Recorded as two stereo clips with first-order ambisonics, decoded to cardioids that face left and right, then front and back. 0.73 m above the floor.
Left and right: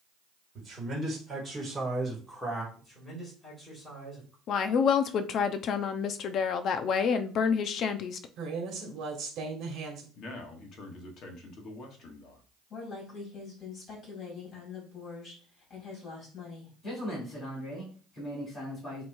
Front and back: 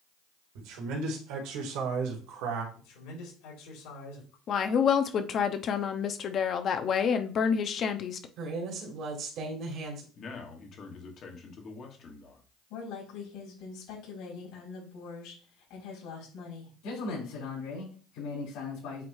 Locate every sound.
0.6 s a man speaking: 160° right, 2.5 m; by 2.6 s 175° left, 1.8 m
2.8 s a man speaking: 10° left, 3.5 m
4.5 s a woman speaking: 50° left, 0.6 m
8.4 s a woman speaking: 135° right, 2 m
10.2 s a man speaking: 50° left, 1.6 m
12.7 s a woman speaking: 30° left, 5 m
16.8 s a man speaking: 15° left, 4.5 m